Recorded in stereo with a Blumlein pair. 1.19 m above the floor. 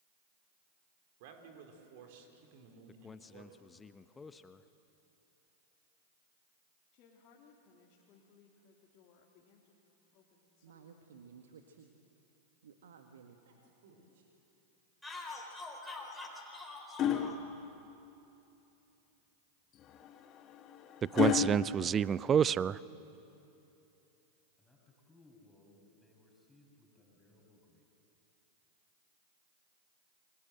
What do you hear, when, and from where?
1.2 s a man speaking: 50° right, 4.5 m
2.9 s a man speaking: 15° left, 1.0 m
6.9 s a woman speaking: 40° left, 3.5 m
10.6 s a woman speaking: 65° right, 1.8 m
13.4 s a man speaking: 55° right, 5 m
15.0 s a shout: straight ahead, 5 m
17.0 s hammering: 35° left, 1.6 m
21.0 s a man speaking: 20° right, 0.6 m
24.6 s a man speaking: 5° left, 6.5 m